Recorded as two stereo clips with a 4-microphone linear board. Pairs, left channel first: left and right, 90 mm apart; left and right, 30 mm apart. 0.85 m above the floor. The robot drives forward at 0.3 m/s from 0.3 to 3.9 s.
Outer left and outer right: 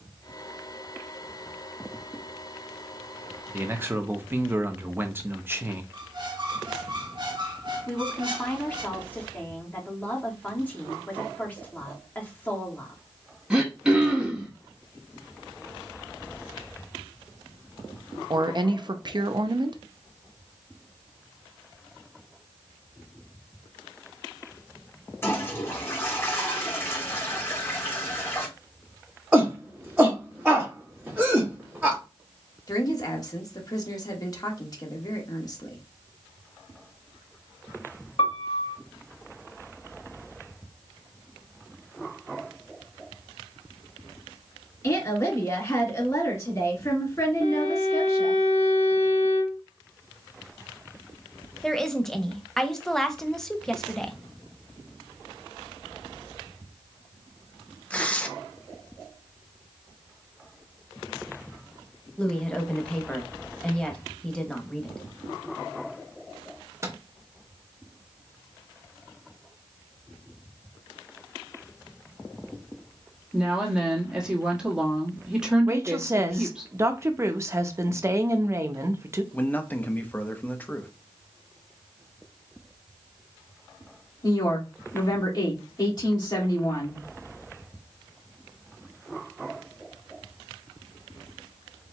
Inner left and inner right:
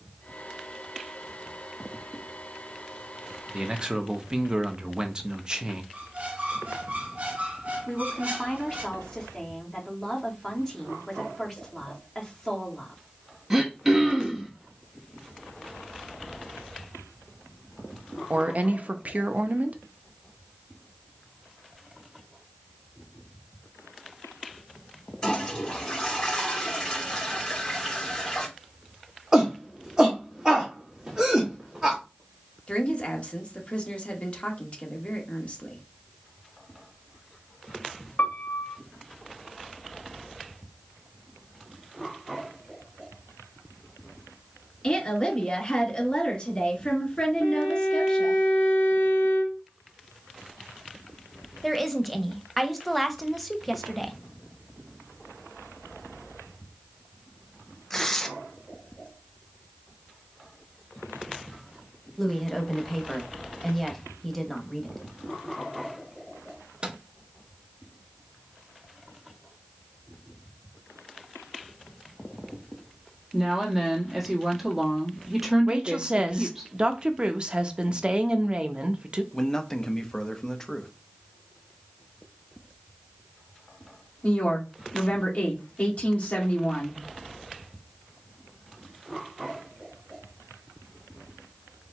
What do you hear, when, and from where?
3.5 s a man speaking: 25° right (ahead or behind), 0.6 m
5.9 s a squeak: 50° right (ahead or behind), 1.0 m
7.9 s a woman speaking: 20° left (ahead or behind), 1.9 m
13.5 s throat clearing: 10° right (ahead or behind), 1.5 m
18.3 s a woman speaking: 50° right (ahead or behind), 0.5 m
25.2 s a toilet flushing: 25° left (ahead or behind), 3 m
29.3 s a shout: 15° right (ahead or behind), 1.4 m
32.7 s a woman speaking: 40° left (ahead or behind), 1.3 m
38.2 s a piano: 80° left, 0.7 m
44.8 s a woman speaking: 35° left (ahead or behind), 1.9 m
47.4 s a violin: 85° left, 1.3 m
51.6 s a woman speaking: 5° left (ahead or behind), 0.7 m
57.9 s tearing paper: 15° left (ahead or behind), 0.6 m
62.2 s a woman speaking: 10° left (ahead or behind), 0.9 m
66.8 s a microwave: 30° right (ahead or behind), 0.8 m
73.3 s a woman speaking: 10° right (ahead or behind), 1.6 m
75.7 s a woman speaking: 30° right (ahead or behind), 0.7 m
79.3 s a man speaking: 20° left (ahead or behind), 0.8 m
84.2 s a woman speaking: 45° left (ahead or behind), 2 m